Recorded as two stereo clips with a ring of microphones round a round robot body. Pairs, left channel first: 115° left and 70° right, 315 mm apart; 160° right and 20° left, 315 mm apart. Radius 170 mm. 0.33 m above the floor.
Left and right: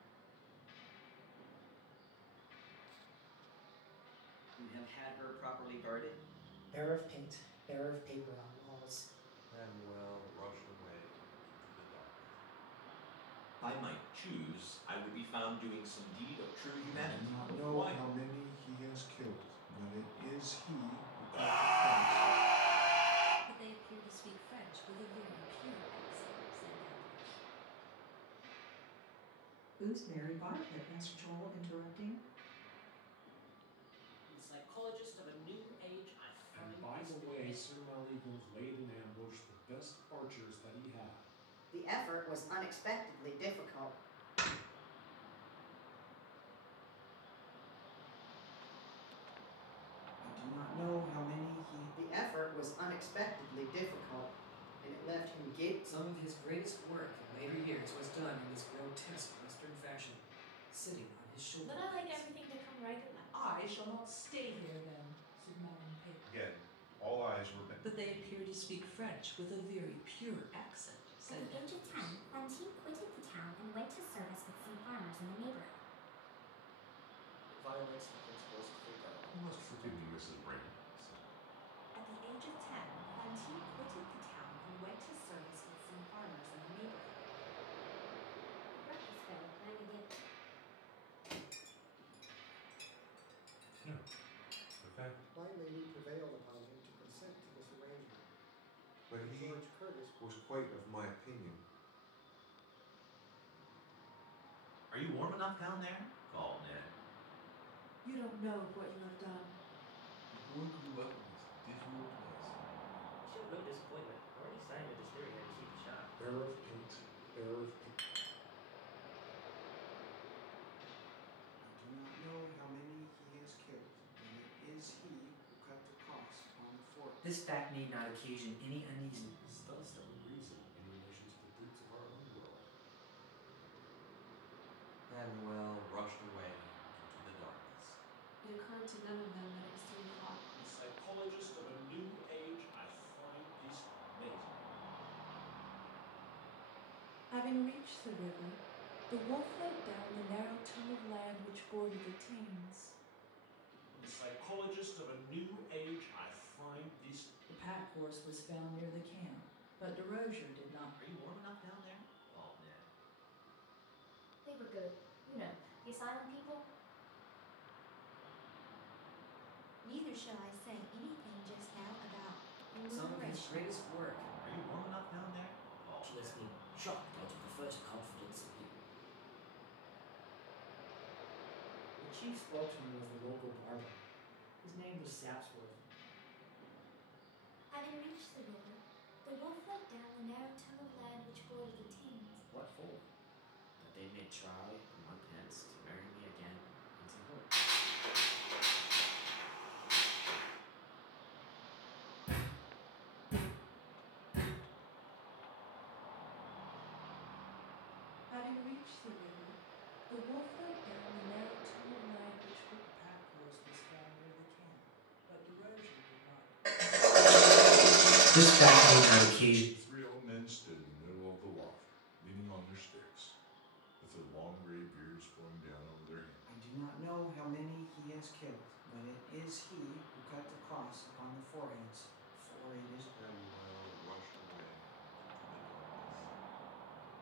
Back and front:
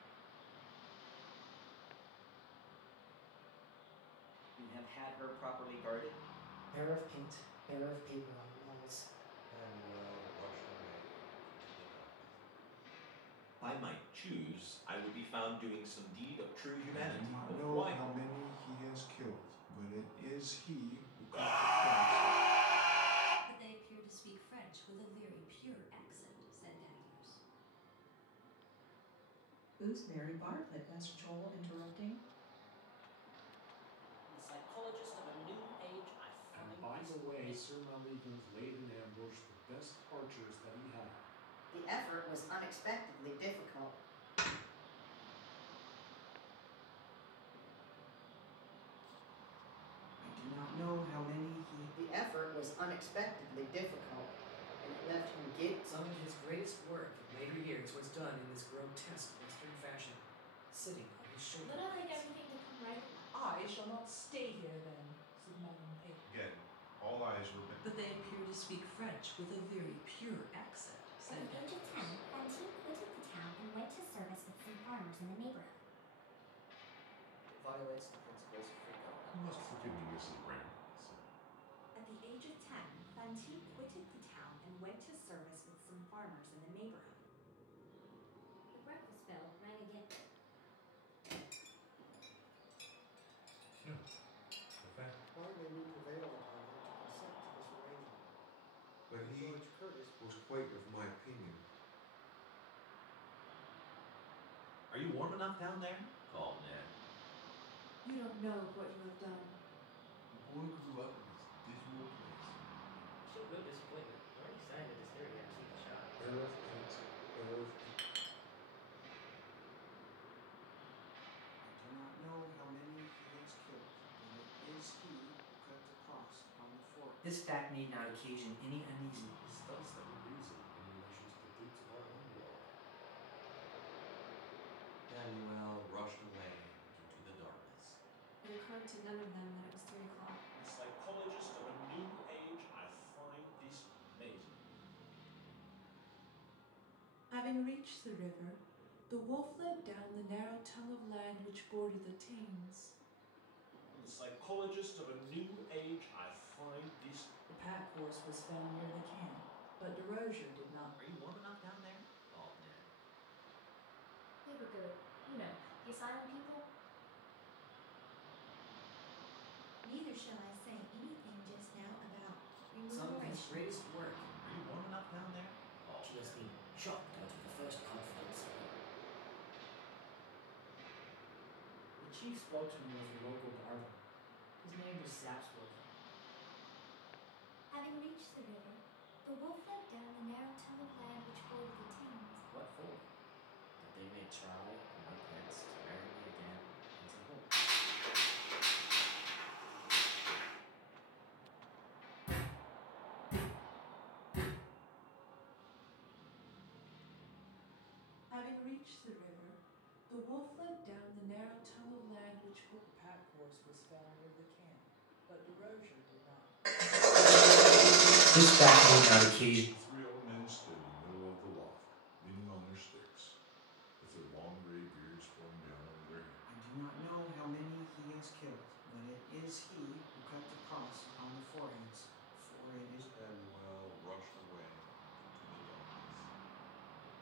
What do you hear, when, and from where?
4.6 s a man speaking: 125° left, 1.0 m
6.7 s a man speaking: 15° left, 1.3 m
9.5 s a man speaking: 55° left, 1.7 m
13.6 s a man speaking: 120° left, 0.9 m
16.9 s a man speaking: 10° left, 1.2 m
21.3 s a scream: 70° left, 1.5 m
23.5 s a woman speaking: straight behind, 1.8 m
29.8 s a woman speaking: 155° left, 2.0 m
34.3 s a man speaking: 135° left, 1.9 m
36.5 s a man speaking: 65° left, 1.1 m
41.7 s a woman speaking: 165° left, 1.8 m
44.4 s snoring: 160° left, 1.2 m
50.2 s a man speaking: 115° left, 1.4 m
52.0 s a woman speaking: 70° left, 1.4 m
55.8 s a man speaking: 105° left, 1.2 m
61.6 s a woman speaking: 155° right, 1.4 m
63.3 s a woman speaking: 135° left, 1.7 m
66.2 s a man speaking: 170° left, 1.9 m
67.8 s a woman speaking: 155° right, 1.4 m
71.3 s a woman speaking: 55° right, 1.3 m
77.5 s a man speaking: 115° right, 0.9 m
79.3 s a man speaking: 5° right, 1.4 m
82.0 s a woman speaking: 50° right, 0.9 m
88.7 s a woman speaking: 165° right, 0.9 m
90.1 s a microwave: 30° left, 0.7 m
91.5 s a clink: 170° left, 1.5 m
93.8 s a man speaking: 60° left, 1.6 m
95.3 s a man speaking: 115° right, 0.9 m
99.1 s a man speaking: straight behind, 0.9 m
104.9 s a man speaking: 140° left, 1.6 m
108.0 s a woman speaking: 150° left, 1.9 m
110.3 s a man speaking: 125° left, 1.7 m
113.2 s a man speaking: 140° right, 0.9 m
116.2 s a man speaking: 145° right, 0.9 m
118.0 s a clink: 35° left, 0.7 m
121.6 s a man speaking: 105° right, 1.3 m
127.2 s a man speaking: 115° left, 1.8 m
129.4 s a man speaking: 60° right, 1.3 m
135.1 s a man speaking: 150° right, 1.2 m
138.4 s a woman speaking: 95° left, 1.4 m
140.5 s a man speaking: 110° left, 1.7 m
147.3 s a woman speaking: 35° left, 1.0 m
153.9 s a man speaking: 135° left, 1.9 m
157.5 s a woman speaking: 85° left, 1.1 m
161.0 s a man speaking: 110° left, 0.9 m
164.4 s a woman speaking: 170° right, 1.6 m
169.8 s a woman speaking: 20° left, 0.9 m
172.9 s a man speaking: 150° left, 2 m
174.4 s a man speaking: 130° left, 2 m
176.0 s a man speaking: 5° left, 1.0 m
182.0 s a man speaking: 105° right, 1.4 m
187.7 s a woman speaking: 160° right, 1.4 m
192.5 s a man speaking: 80° left, 1.0 m
197.5 s a gunshot: 165° left, 2 m
202.3 s a thud: 175° left, 1.6 m
208.3 s a woman speaking: 175° left, 1.9 m
212.9 s a woman speaking: 40° right, 1.2 m
216.7 s a drill: 5° right, 0.6 m
218.3 s a man speaking: 135° left, 1.8 m
219.7 s a man speaking: 145° left, 1.5 m
226.5 s a man speaking: 170° left, 1.6 m
233.1 s a man speaking: 115° left, 1.0 m